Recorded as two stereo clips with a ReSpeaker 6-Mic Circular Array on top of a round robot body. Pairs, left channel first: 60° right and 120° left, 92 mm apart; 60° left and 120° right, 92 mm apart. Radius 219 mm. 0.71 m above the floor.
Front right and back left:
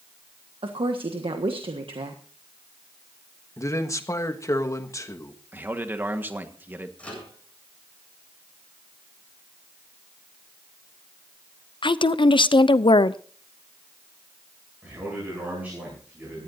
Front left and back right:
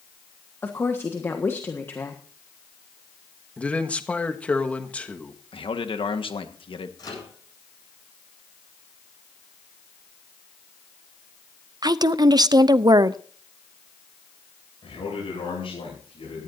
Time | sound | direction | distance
0.6 | a woman speaking | 125° left | 1.6 m
3.6 | a man speaking | 10° right | 1.6 m
5.5 | a man speaking | 50° left | 1.6 m
7.0 | a microwave | 15° left | 8.5 m
11.8 | a woman speaking | 80° right | 0.8 m
14.8 | a man speaking | 45° left | 9 m